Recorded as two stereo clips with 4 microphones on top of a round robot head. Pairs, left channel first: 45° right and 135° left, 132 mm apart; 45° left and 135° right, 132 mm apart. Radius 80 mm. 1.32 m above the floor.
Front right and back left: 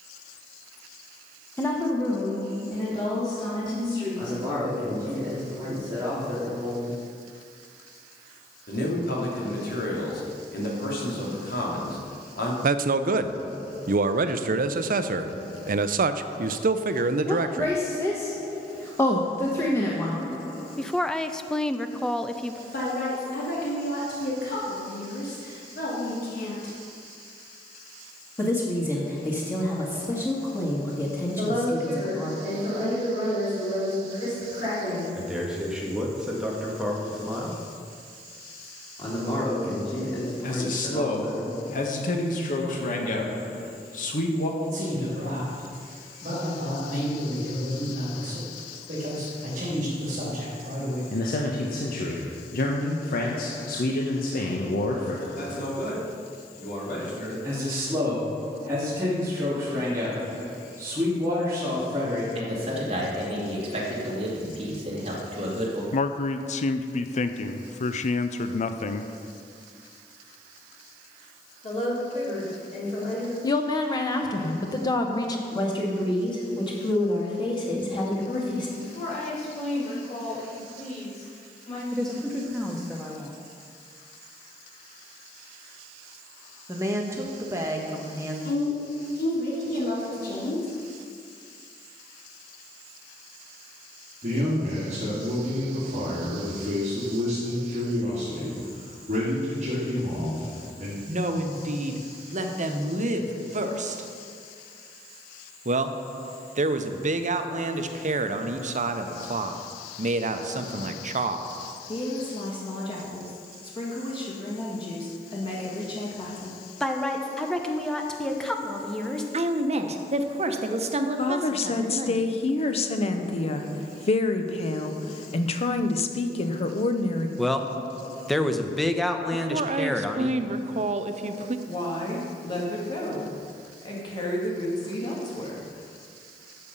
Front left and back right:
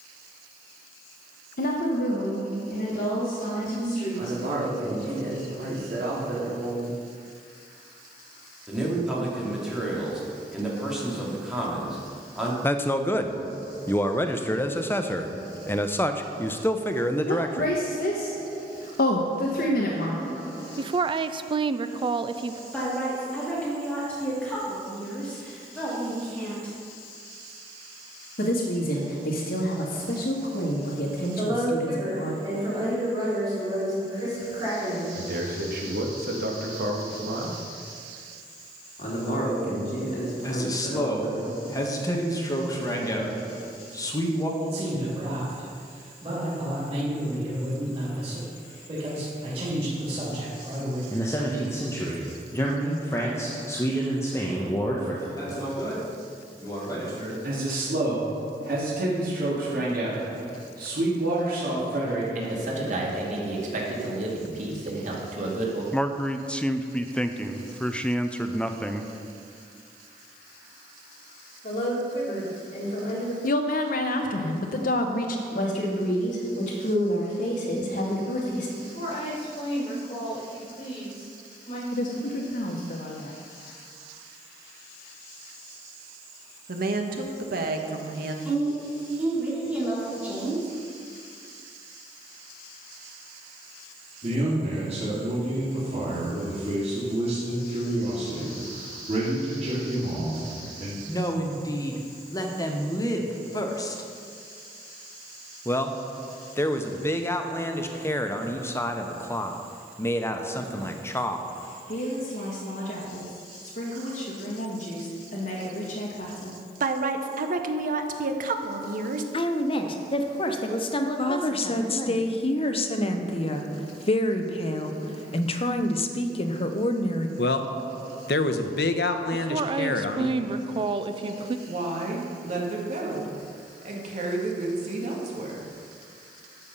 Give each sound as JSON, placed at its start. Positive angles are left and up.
{"t": 1.6, "sound": "a woman speaking", "azimuth_deg": 35, "distance_m": 1.0}
{"t": 4.2, "sound": "a man speaking", "azimuth_deg": -150, "distance_m": 4.0}
{"t": 8.7, "sound": "a man speaking", "azimuth_deg": -50, "distance_m": 3.0}
{"t": 12.6, "sound": "a man speaking", "azimuth_deg": 120, "distance_m": 0.6}
{"t": 17.2, "sound": "a woman speaking", "azimuth_deg": 30, "distance_m": 1.1}
{"t": 20.8, "sound": "a woman speaking", "azimuth_deg": -125, "distance_m": 0.5}
{"t": 22.7, "sound": "a woman speaking", "azimuth_deg": -40, "distance_m": 2.5}
{"t": 28.4, "sound": "a woman speaking", "azimuth_deg": 30, "distance_m": 1.7}
{"t": 31.4, "sound": "a woman speaking", "azimuth_deg": -75, "distance_m": 5.0}
{"t": 35.1, "sound": "a man speaking", "azimuth_deg": -135, "distance_m": 1.9}
{"t": 39.0, "sound": "a man speaking", "azimuth_deg": 10, "distance_m": 3.5}
{"t": 40.4, "sound": "a man speaking", "azimuth_deg": -20, "distance_m": 1.9}
{"t": 44.6, "sound": "a man speaking", "azimuth_deg": 170, "distance_m": 3.5}
{"t": 51.1, "sound": "a man speaking", "azimuth_deg": -30, "distance_m": 1.1}
{"t": 55.4, "sound": "a man speaking", "azimuth_deg": -20, "distance_m": 4.0}
{"t": 57.4, "sound": "a man speaking", "azimuth_deg": -150, "distance_m": 2.5}
{"t": 62.4, "sound": "a man speaking", "azimuth_deg": -175, "distance_m": 2.5}
{"t": 65.9, "sound": "a man speaking", "azimuth_deg": -40, "distance_m": 0.6}
{"t": 71.6, "sound": "a woman speaking", "azimuth_deg": 0, "distance_m": 3.0}
{"t": 73.4, "sound": "a woman speaking", "azimuth_deg": 20, "distance_m": 0.8}
{"t": 75.5, "sound": "a woman speaking", "azimuth_deg": 15, "distance_m": 2.5}
{"t": 78.8, "sound": "a woman speaking", "azimuth_deg": -5, "distance_m": 5.0}
{"t": 81.9, "sound": "a woman speaking", "azimuth_deg": 45, "distance_m": 1.2}
{"t": 86.7, "sound": "a woman speaking", "azimuth_deg": -150, "distance_m": 1.3}
{"t": 88.5, "sound": "a woman speaking", "azimuth_deg": -55, "distance_m": 4.0}
{"t": 94.2, "sound": "a man speaking", "azimuth_deg": 175, "distance_m": 3.0}
{"t": 101.1, "sound": "a woman speaking", "azimuth_deg": 110, "distance_m": 1.1}
{"t": 105.7, "sound": "a man speaking", "azimuth_deg": 115, "distance_m": 0.9}
{"t": 111.9, "sound": "a woman speaking", "azimuth_deg": 10, "distance_m": 2.0}
{"t": 116.8, "sound": "a woman speaking", "azimuth_deg": -125, "distance_m": 1.1}
{"t": 119.3, "sound": "a woman speaking", "azimuth_deg": 95, "distance_m": 0.9}
{"t": 121.2, "sound": "a woman speaking", "azimuth_deg": 0, "distance_m": 0.9}
{"t": 127.4, "sound": "a man speaking", "azimuth_deg": 50, "distance_m": 0.8}
{"t": 129.3, "sound": "a woman speaking", "azimuth_deg": 170, "distance_m": 0.6}
{"t": 131.7, "sound": "a woman speaking", "azimuth_deg": -100, "distance_m": 2.0}